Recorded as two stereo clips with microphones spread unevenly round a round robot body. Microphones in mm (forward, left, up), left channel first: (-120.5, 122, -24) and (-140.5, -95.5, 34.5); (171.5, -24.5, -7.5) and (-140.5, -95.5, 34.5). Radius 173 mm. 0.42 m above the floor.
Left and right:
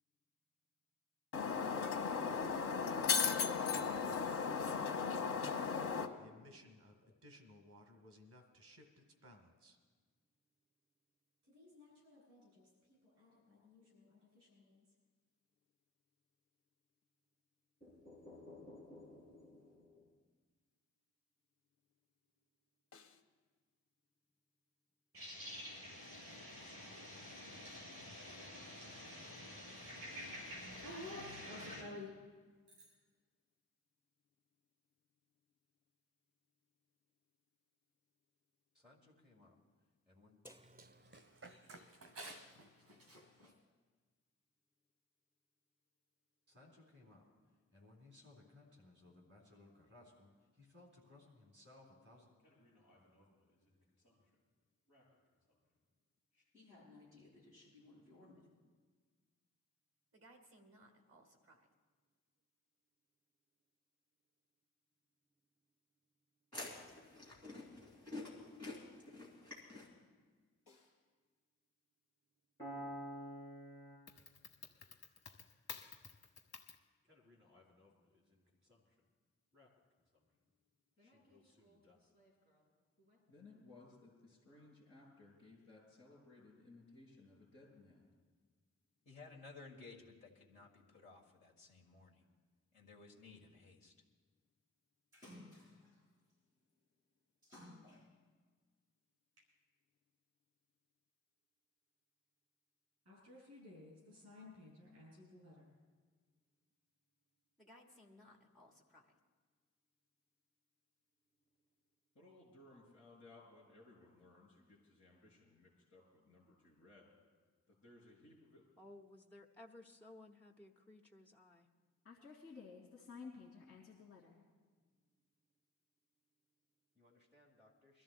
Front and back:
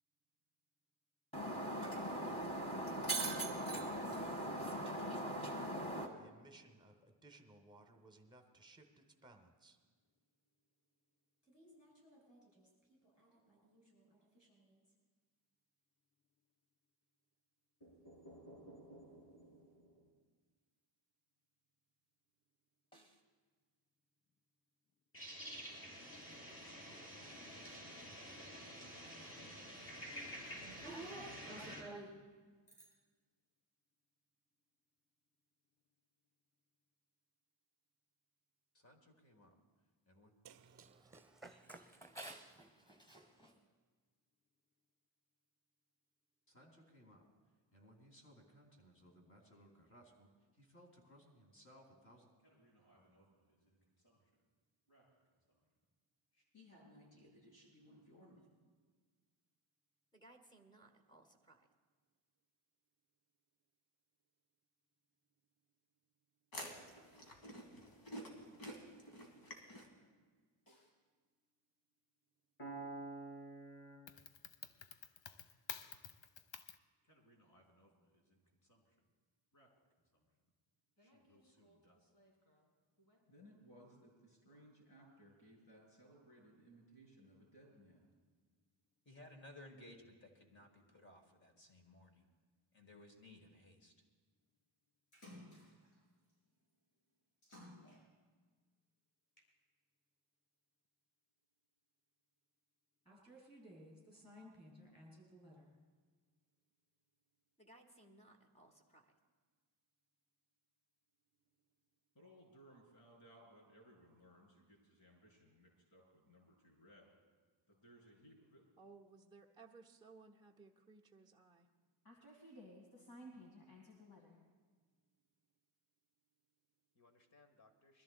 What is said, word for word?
The emission of additional water was enough to shift its balance. To these natural advantages, the people added by the usual artificial means. Sancho came up and went. Sancho came up, and when he saw the countenance of the Bachelor Carrasco, he fell to crossing himself a thousand. Caterina Ivanovna is in consumption, rapid consumption. He had an idea that it should be one of your men. The guide seemed not at all surprised. Caterina Ivanovna is in consumption, rapid consumption. Then she I will soon die. Slave girl who went then it was that the strange actor gave that celebrated imitation of a dead man. He had another engagement that could not be put off for that same morning, and there was need of haste. After a few days, the sign painter answered the letter. The guide seemed not at all surprised. But old Durham found out what everyone learns who gets his ambition mixed up with number two red, that there's a heap of it. Oh, was there ever so unhappy a creature as I? After a few days, the sign painter answered the letter. You understand, Doctor?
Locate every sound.
1.3 s breaking glass: 85° left, 1.2 m
6.2 s a man speaking: 85° right, 1.4 m
11.4 s a woman speaking: 55° right, 7.5 m
17.8 s knocking: 15° left, 4 m
22.9 s a snare drum: 85° left, 1.0 m
25.1 s a bird: 40° right, 4 m
30.8 s a woman speaking: 60° right, 6.5 m
32.7 s a bicycle bell: 55° right, 5.5 m
38.8 s a man speaking: 5° left, 1.8 m
40.5 s running footsteps: 160° right, 0.6 m; by 43.5 s 65° right, 3.5 m
46.5 s a man speaking: 35° right, 3.5 m
52.4 s a man speaking: 25° left, 7 m
56.5 s a woman speaking: 15° right, 9 m
60.1 s a woman speaking: 55° right, 1.7 m
66.5 s chewing: 5° left, 2.5 m
70.7 s a snare drum: 50° left, 4.5 m
72.6 s a piano: 10° left, 5 m
74.1 s typing on a keyboard: 40° left, 0.6 m
77.0 s a man speaking: 15° right, 4 m
81.0 s a woman speaking: 15° left, 5 m
83.3 s a man speaking: 40° left, 7.5 m
89.0 s a man speaking: 50° left, 1.9 m
95.1 s a splash: 15° right, 7 m
99.4 s a finger snap: 45° right, 4 m
103.0 s a woman speaking: 60° right, 6 m
107.6 s a woman speaking: 30° left, 1.3 m
112.2 s a man speaking: 45° left, 6 m
118.8 s a woman speaking: 115° left, 0.8 m
122.0 s a woman speaking: 45° left, 2.5 m
127.0 s a man speaking: straight ahead, 1.4 m